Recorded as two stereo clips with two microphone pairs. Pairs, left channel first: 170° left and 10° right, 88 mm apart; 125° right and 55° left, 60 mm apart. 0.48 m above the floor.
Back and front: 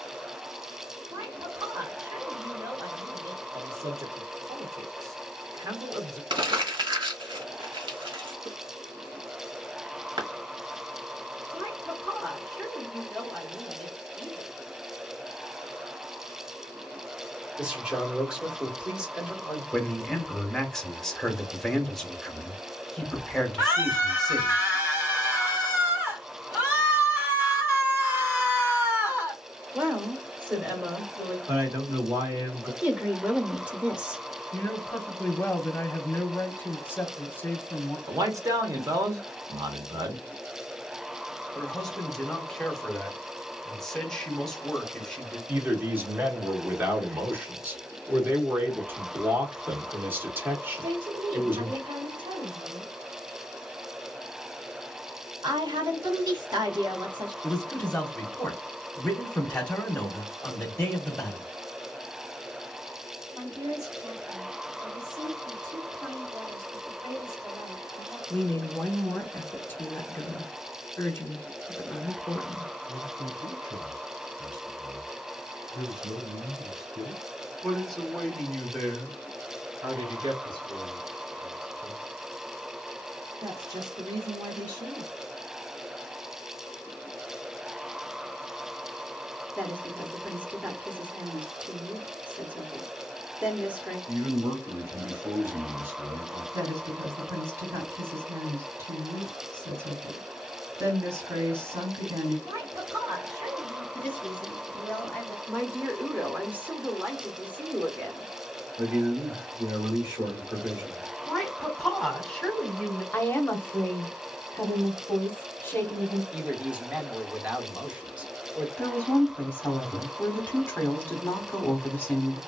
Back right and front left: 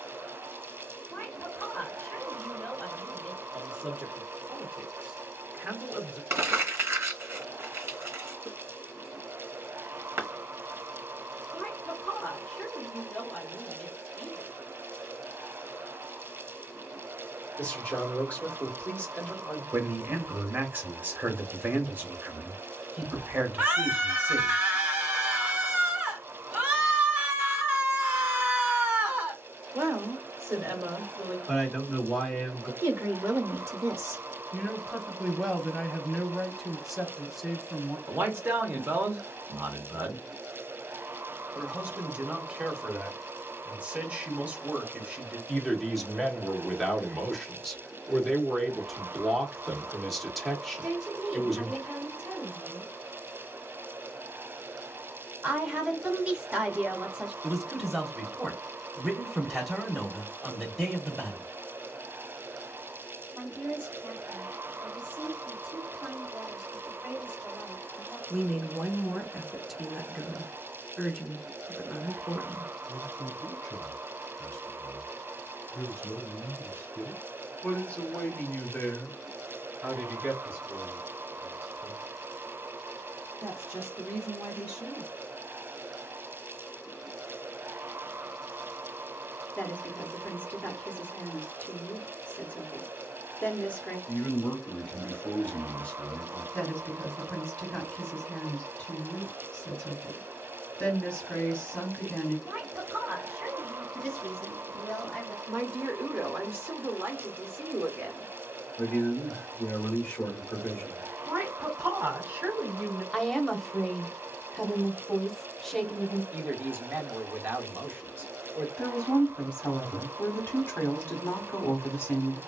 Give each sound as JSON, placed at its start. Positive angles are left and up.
{"t": 1.1, "sound": "a woman speaking", "azimuth_deg": -60, "distance_m": 2.0}
{"t": 3.5, "sound": "a man speaking", "azimuth_deg": 5, "distance_m": 0.9}
{"t": 6.3, "sound": "crumpling", "azimuth_deg": 15, "distance_m": 0.9}
{"t": 11.5, "sound": "a woman speaking", "azimuth_deg": -80, "distance_m": 1.2}
{"t": 17.6, "sound": "a man speaking", "azimuth_deg": -80, "distance_m": 1.4}
{"t": 19.7, "sound": "a man speaking", "azimuth_deg": 90, "distance_m": 0.9}
{"t": 23.6, "sound": "a scream", "azimuth_deg": 45, "distance_m": 1.6}
{"t": 29.7, "sound": "a woman speaking", "azimuth_deg": 55, "distance_m": 1.3}
{"t": 31.5, "sound": "a man speaking", "azimuth_deg": -30, "distance_m": 1.1}
{"t": 32.8, "sound": "a woman speaking", "azimuth_deg": 65, "distance_m": 1.1}
{"t": 34.5, "sound": "a man speaking", "azimuth_deg": 135, "distance_m": 0.9}
{"t": 38.1, "sound": "a man speaking", "azimuth_deg": 20, "distance_m": 1.0}
{"t": 41.5, "sound": "a man speaking", "azimuth_deg": 95, "distance_m": 1.0}
{"t": 45.5, "sound": "a man speaking", "azimuth_deg": -35, "distance_m": 0.9}
{"t": 50.8, "sound": "a woman speaking", "azimuth_deg": -15, "distance_m": 1.5}
{"t": 55.4, "sound": "a woman speaking", "azimuth_deg": -10, "distance_m": 1.2}
{"t": 57.4, "sound": "a man speaking", "azimuth_deg": 120, "distance_m": 0.9}
{"t": 63.3, "sound": "a woman speaking", "azimuth_deg": 10, "distance_m": 1.9}
{"t": 68.3, "sound": "a woman speaking", "azimuth_deg": 140, "distance_m": 1.1}
{"t": 72.9, "sound": "a man speaking", "azimuth_deg": -85, "distance_m": 1.3}
{"t": 77.6, "sound": "a man speaking", "azimuth_deg": -105, "distance_m": 1.1}
{"t": 79.8, "sound": "a man speaking", "azimuth_deg": 10, "distance_m": 1.8}
{"t": 83.4, "sound": "a woman speaking", "azimuth_deg": 0, "distance_m": 1.1}
{"t": 89.6, "sound": "a woman speaking", "azimuth_deg": -75, "distance_m": 1.1}
{"t": 94.1, "sound": "a man speaking", "azimuth_deg": -60, "distance_m": 1.8}
{"t": 96.5, "sound": "a woman speaking", "azimuth_deg": -55, "distance_m": 2.0}
{"t": 102.5, "sound": "a woman speaking", "azimuth_deg": 15, "distance_m": 1.9}
{"t": 104.0, "sound": "a woman speaking", "azimuth_deg": -170, "distance_m": 1.1}
{"t": 105.5, "sound": "a woman speaking", "azimuth_deg": 55, "distance_m": 1.1}
{"t": 108.8, "sound": "a man speaking", "azimuth_deg": -65, "distance_m": 1.2}
{"t": 111.3, "sound": "a woman speaking", "azimuth_deg": 85, "distance_m": 1.4}
{"t": 113.1, "sound": "a woman speaking", "azimuth_deg": 160, "distance_m": 0.7}
{"t": 116.3, "sound": "a man speaking", "azimuth_deg": 55, "distance_m": 0.8}
{"t": 118.8, "sound": "a woman speaking", "azimuth_deg": -135, "distance_m": 1.1}